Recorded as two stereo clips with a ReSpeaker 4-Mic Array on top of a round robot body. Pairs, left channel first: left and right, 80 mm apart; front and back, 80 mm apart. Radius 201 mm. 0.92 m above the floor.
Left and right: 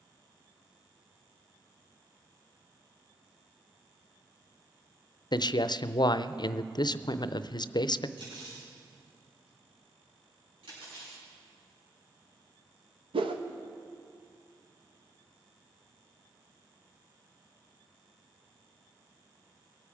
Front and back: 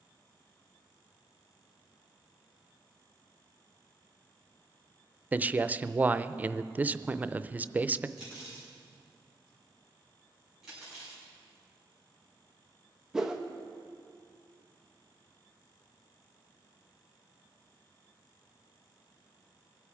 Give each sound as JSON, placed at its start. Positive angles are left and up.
{"t": 5.3, "sound": "a man speaking", "azimuth_deg": 110, "distance_m": 0.6}
{"t": 8.2, "sound": "cutlery clinking", "azimuth_deg": -100, "distance_m": 6.0}
{"t": 13.1, "sound": "a whoosh", "azimuth_deg": -95, "distance_m": 0.7}